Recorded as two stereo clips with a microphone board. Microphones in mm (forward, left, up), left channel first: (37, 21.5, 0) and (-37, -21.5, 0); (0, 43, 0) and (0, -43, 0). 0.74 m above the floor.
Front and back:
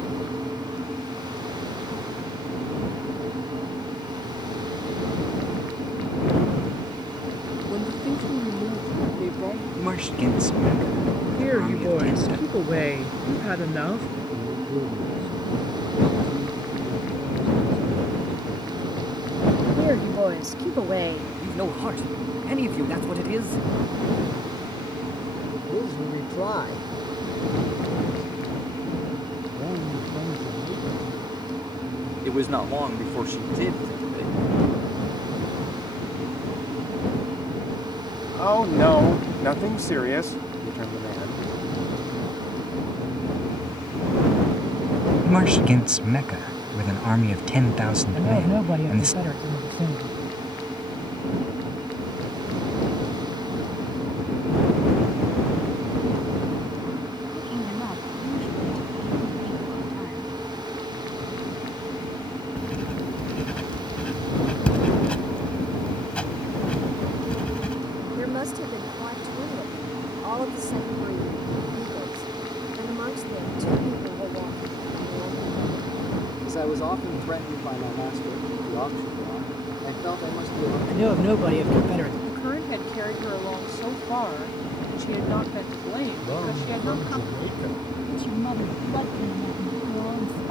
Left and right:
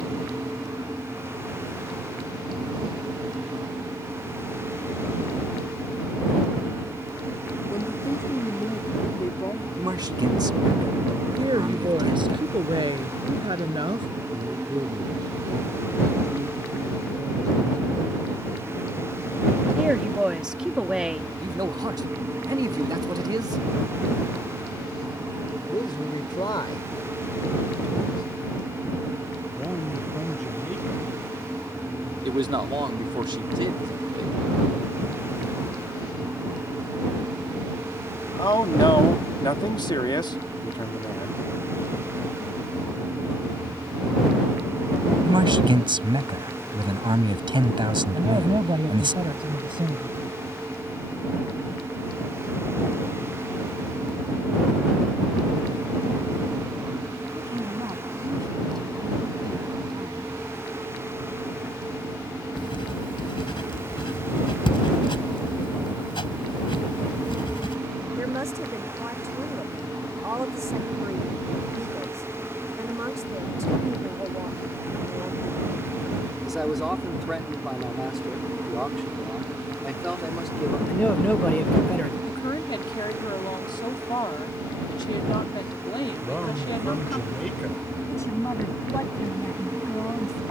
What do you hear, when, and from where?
7.7 s a woman speaking: 125° left
9.8 s a man speaking: 70° right
11.4 s a woman speaking: 65° right
14.3 s a man speaking: 135° right
19.8 s a woman speaking: 170° right
21.4 s a man speaking: 90° right
25.6 s a man speaking: 65° left
29.5 s a man speaking: straight behind
32.2 s a man speaking: 90° right
38.4 s a man speaking: 80° left
45.2 s a man speaking: 70° right
48.1 s a man speaking: 75° right
57.3 s a woman speaking: 50° right
62.6 s writing: 110° left
68.2 s a woman speaking: 135° right
76.4 s a man speaking: 5° right
80.9 s a man speaking: 130° left
82.2 s a woman speaking: 70° left
86.2 s a man speaking: 5° left
88.1 s a woman speaking: 35° left